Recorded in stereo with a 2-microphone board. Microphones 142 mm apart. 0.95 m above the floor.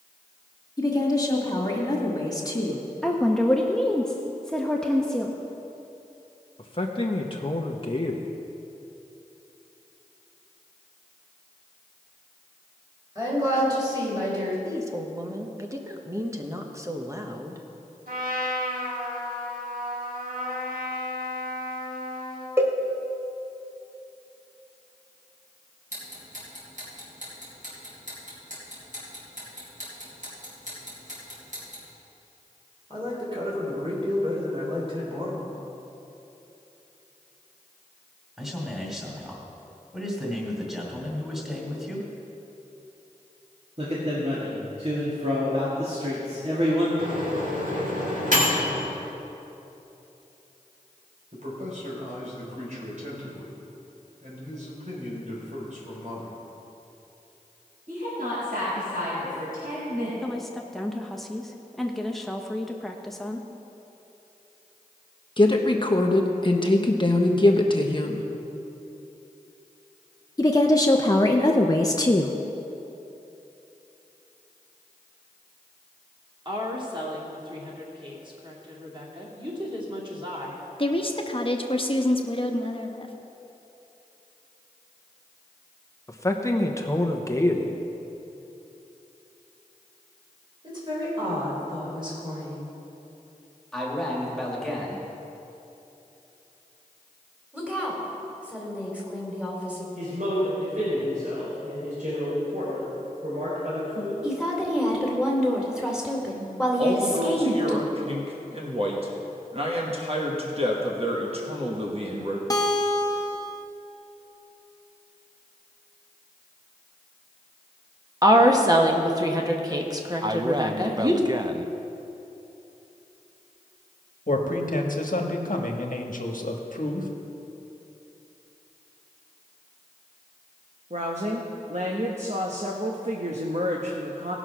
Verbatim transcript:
He began to show power in other ways, too. I wonder what it means, said Hortensio. Affecting a tone of gaiety. I am glad to see, my dear. Please, old woman, I did not mean to knock so loud. I like the Cuthbert a great deal better than I like Ted Marble. I shall manage somehow. What is the name of the gentleman who was staying with you? Look at them running to and fro about the streets, everyone. The professor eyes the creature attentively, and his opinion differs from mine. He had not sat beside her for ten minutes. Shall I step down to Hussey's and get a shell for you to practice on? Get it recorded and take it down and give it to him. He began to show power in other ways, too. Our selling three hundred cakes, corrected Rebecca. You did as much as I. They reached the cottage where Susan's widowed mother left. Affecting a tone of gaiety. It's very odd, thought Miss Corning. I rang the bell again. Look out! Suddenly exclaimed the officer. His mode of defending himself and his general deportment were marked by the cool. He thought that he had but one door to thrust open, while he had escaped. All the girls here are pink and white, and I am tired to death of their eternal lily and red. Are selling the three hundred cakes, corrected Rebecca. You again. For pretenses unbecoming in angels of truth. Browsing, Lanyard saw several figures emerge from the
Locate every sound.
0.8 s a woman speaking: 25° left (ahead or behind), 2.0 m
3.0 s a woman speaking: 5° left (ahead or behind), 0.7 m
6.6 s a man speaking: 40° left (ahead or behind), 0.8 m
13.2 s a woman speaking: 25° right (ahead or behind), 4 m
14.7 s a woman speaking: 20° right (ahead or behind), 1.0 m
18.1 s a trumpet: 80° right, 1.5 m
22.6 s a cowbell: 15° right (ahead or behind), 1.1 m
25.9 s ticking: 60° right (ahead or behind), 4 m
32.9 s a man speaking: 40° right (ahead or behind), 3.5 m
38.4 s a man speaking: 5° right (ahead or behind), 2 m
43.8 s a man speaking: 45° right (ahead or behind), 1.8 m
47.0 s a microwave: 70° right (ahead or behind), 3 m
51.3 s a man speaking: 60° right (ahead or behind), 4 m
57.9 s a woman speaking: 85° right, 4.5 m
60.2 s a woman speaking: centre (ahead or behind), 1.0 m
65.4 s a woman speaking: 35° left (ahead or behind), 1.0 m
70.4 s a woman speaking: 25° left (ahead or behind), 0.6 m
76.5 s a woman speaking: 35° right (ahead or behind), 2.5 m
80.8 s a woman speaking: 40° left (ahead or behind), 1.0 m
86.1 s a man speaking: 20° left (ahead or behind), 0.9 m
90.6 s a woman speaking: 35° right (ahead or behind), 4 m
93.7 s a man speaking: centre (ahead or behind), 2.5 m
97.5 s a woman speaking: 10° right (ahead or behind), 3 m
100.0 s a man speaking: 60° right (ahead or behind), 3.5 m
104.2 s a woman speaking: 5° right (ahead or behind), 2.5 m
106.8 s a man speaking: 40° right (ahead or behind), 1.3 m
112.5 s a guitar: 25° left (ahead or behind), 0.8 m
118.2 s a woman speaking: 25° right (ahead or behind), 1.1 m
120.2 s a man speaking: 30° right (ahead or behind), 0.6 m
124.3 s a man speaking: 65° left (ahead or behind), 1.2 m
130.9 s a woman speaking: 50° right (ahead or behind), 0.9 m